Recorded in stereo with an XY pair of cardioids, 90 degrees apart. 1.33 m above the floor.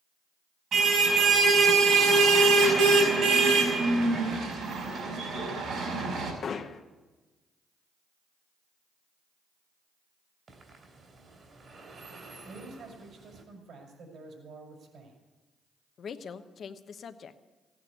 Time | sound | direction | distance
0.7 | a car horn | 65° right | 6 m
6.4 | hammering | 55° left | 1.0 m
10.5 | breathing | 45° right | 3 m
12.4 | a man speaking | 65° right | 5.5 m
16.0 | a woman speaking | 60° left | 1.0 m